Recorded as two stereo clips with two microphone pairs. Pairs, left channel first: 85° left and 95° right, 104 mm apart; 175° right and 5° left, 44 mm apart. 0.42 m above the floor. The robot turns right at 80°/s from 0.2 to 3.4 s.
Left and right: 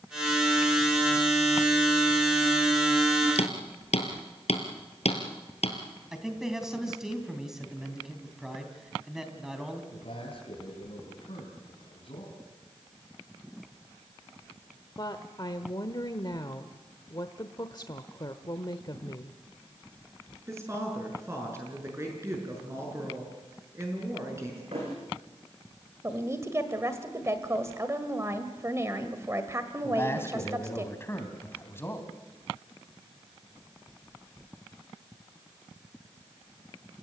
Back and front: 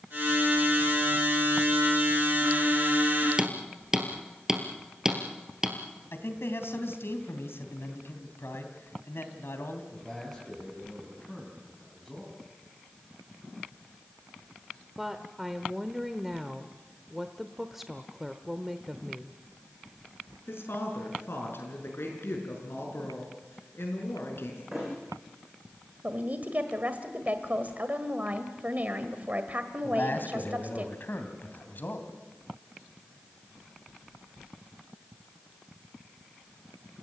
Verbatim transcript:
I think they have some esteem for me, said the mendicant with pride, and that not only... The basket had been overturned, that was all. But I am wondering now what the bookstall clerk will make of me. His father fought under the Great Duke of Marlborough in the war again. But we need to get the rest of the bedclothes out on the line for an airing before I pack them away in the chest upstairs. Returned, but that was all.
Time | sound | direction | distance
3.4 | hammering | 80° left | 2.5 m
6.1 | a man speaking | straight behind | 3 m
9.9 | a man speaking | 100° left | 4 m
15.0 | a woman speaking | 90° left | 0.9 m
20.5 | a woman speaking | 155° right | 6 m
24.7 | a thud | 80° right | 8.5 m
26.0 | a woman speaking | 40° right | 1.8 m
29.8 | a man speaking | 150° left | 3 m